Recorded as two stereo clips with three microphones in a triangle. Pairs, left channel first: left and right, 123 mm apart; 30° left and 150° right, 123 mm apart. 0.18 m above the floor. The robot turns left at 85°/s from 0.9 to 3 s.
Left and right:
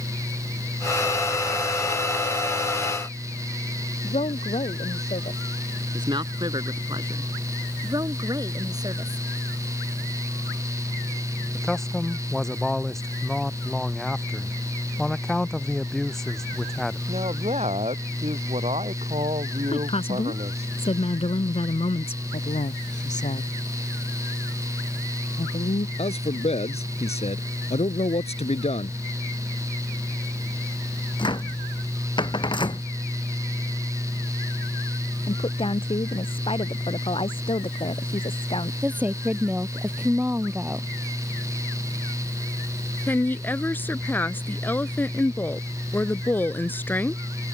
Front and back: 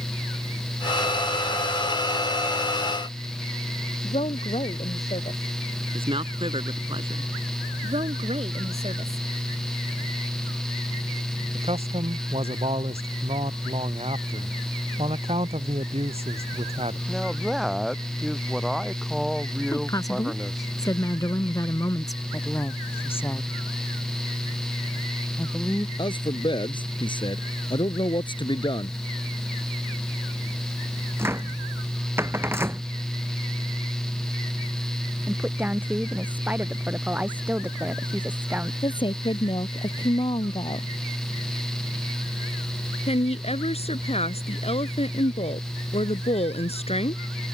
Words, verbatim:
Grown gray in his service. His mouth quivered with pleasure. Grown gray in his service. The custom was abolished not long after, on account of the abuses which had... Now that is what I call real cleverness, said Magdalene without a moment's... At length, she said. I believe... As for beds, he said, I don't know what's to be done. And put down trees, and in spite of the protocol, I still declare that he's a skunk. The sacred milk of Kumongo. Can ye ever surpass the elephant in bulk, or the bull in strength?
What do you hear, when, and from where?
4.0 s a woman speaking: 60° left
5.9 s a man speaking: 130° right
7.8 s a woman speaking: 140° right
11.5 s a man speaking: 175° left
17.1 s a man speaking: 60° right
19.7 s a woman speaking: 85° left
22.3 s a woman speaking: 100° left
26.0 s a man speaking: 75° left
31.2 s a cupboard door: 140° left
35.3 s a woman speaking: 135° left
38.8 s a woman speaking: 15° right
43.1 s a woman speaking: 20° left